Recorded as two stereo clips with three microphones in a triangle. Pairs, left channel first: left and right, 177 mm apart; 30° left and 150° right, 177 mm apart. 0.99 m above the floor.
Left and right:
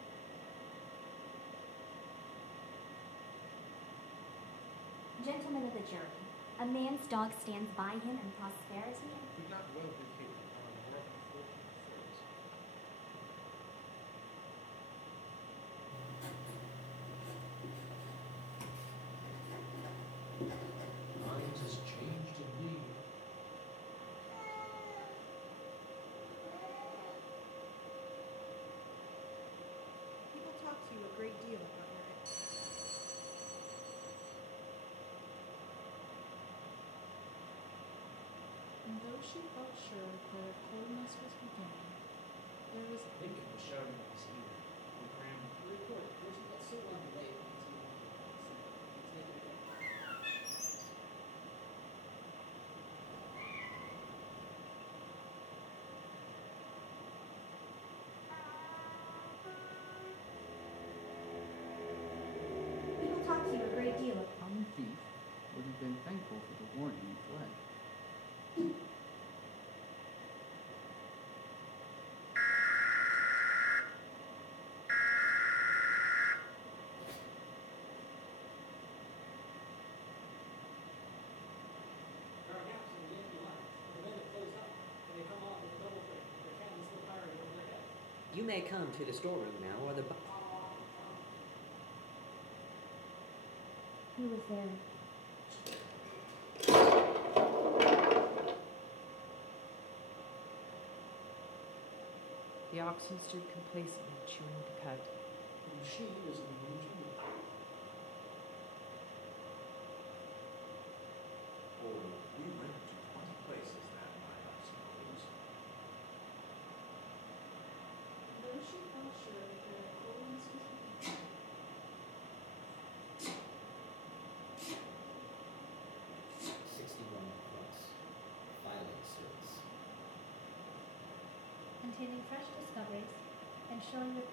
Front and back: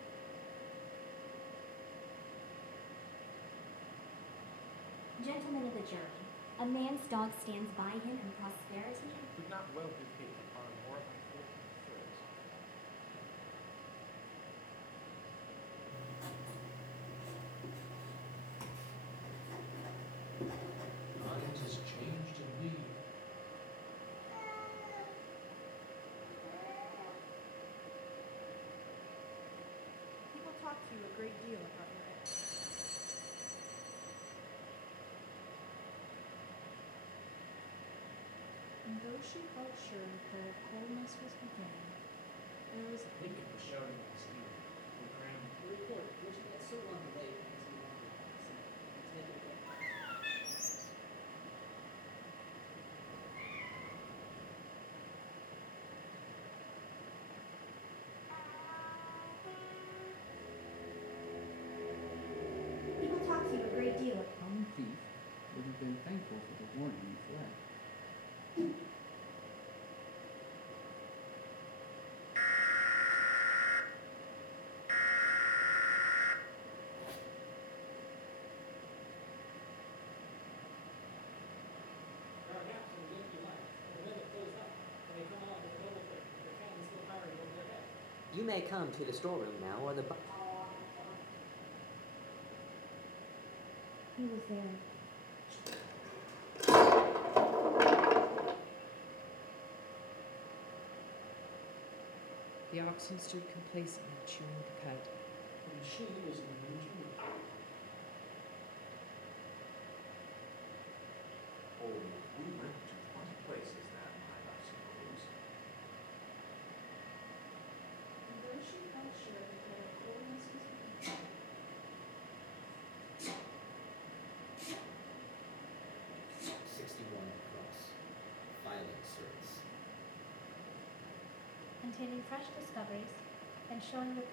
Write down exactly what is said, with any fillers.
Gentlemen of the jury, a man's dog stands by him in prosperity. Would not well be hit upon a more than fourteen thirds. Mind has changed indeed. People talk to you a great deal about your And though she felt sure her coldness was beginning, there was Lincoln was shouting at his leader. The report, which we got so long delayed, People talk to you a great deal. The common thief would have been thankful for the warning and fled. You may come to the storeroom now, or the... Who was there? The oxen stood complacently chewing the cud. And she was in the room. Oh, we went to twenty places that night, I suppose. Though she felt sure that her coldness was beginning. sixty-one across. Filing service. Containing fresh discoveries and showing the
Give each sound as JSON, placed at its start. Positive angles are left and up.
{"t": 5.2, "sound": "a woman speaking", "azimuth_deg": 20, "distance_m": 1.7}
{"t": 9.4, "sound": "a man speaking", "azimuth_deg": 110, "distance_m": 1.0}
{"t": 15.9, "sound": "writing", "azimuth_deg": 135, "distance_m": 2.0}
{"t": 21.2, "sound": "a man speaking", "azimuth_deg": 150, "distance_m": 4.5}
{"t": 24.2, "sound": "a cat meowing", "azimuth_deg": 155, "distance_m": 3.5}
{"t": 30.3, "sound": "a woman speaking", "azimuth_deg": 110, "distance_m": 0.8}
{"t": 32.2, "sound": "a bell", "azimuth_deg": -65, "distance_m": 0.7}
{"t": 38.9, "sound": "a woman speaking", "azimuth_deg": 145, "distance_m": 1.2}
{"t": 43.1, "sound": "a man speaking", "azimuth_deg": 180, "distance_m": 4.0}
{"t": 45.6, "sound": "a man speaking", "azimuth_deg": 75, "distance_m": 1.9}
{"t": 49.7, "sound": "a bird", "azimuth_deg": -55, "distance_m": 1.3}
{"t": 53.0, "sound": "a cat meowing", "azimuth_deg": 165, "distance_m": 4.5}
{"t": 58.3, "sound": "a trumpet", "azimuth_deg": 35, "distance_m": 1.0}
{"t": 60.2, "sound": "singing", "azimuth_deg": -175, "distance_m": 1.3}
{"t": 63.0, "sound": "a woman speaking", "azimuth_deg": 175, "distance_m": 1.8}
{"t": 64.4, "sound": "a man speaking", "azimuth_deg": 5, "distance_m": 0.8}
{"t": 68.5, "sound": "a whoosh", "azimuth_deg": 140, "distance_m": 3.0}
{"t": 72.3, "sound": "an alarm", "azimuth_deg": -100, "distance_m": 0.7}
{"t": 77.0, "sound": "a squeak", "azimuth_deg": 140, "distance_m": 3.5}
{"t": 82.4, "sound": "a man speaking", "azimuth_deg": 175, "distance_m": 4.0}
{"t": 88.3, "sound": "a man speaking", "azimuth_deg": -85, "distance_m": 0.8}
{"t": 90.2, "sound": "a sliding door", "azimuth_deg": 150, "distance_m": 1.1}
{"t": 94.2, "sound": "a woman speaking", "azimuth_deg": 165, "distance_m": 0.7}
{"t": 95.7, "sound": "a dropped coin", "azimuth_deg": -85, "distance_m": 0.8}
{"t": 102.7, "sound": "a woman speaking", "azimuth_deg": 10, "distance_m": 0.6}
{"t": 105.7, "sound": "a man speaking", "azimuth_deg": 90, "distance_m": 2.0}
{"t": 107.2, "sound": "a clunk", "azimuth_deg": -30, "distance_m": 0.6}
{"t": 111.8, "sound": "a man speaking", "azimuth_deg": 145, "distance_m": 3.0}
{"t": 118.2, "sound": "a woman speaking", "azimuth_deg": 180, "distance_m": 3.0}
{"t": 121.0, "sound": "chopping", "azimuth_deg": 180, "distance_m": 5.5}
{"t": 126.7, "sound": "a man speaking", "azimuth_deg": 50, "distance_m": 3.5}
{"t": 131.8, "sound": "a woman speaking", "azimuth_deg": -40, "distance_m": 1.3}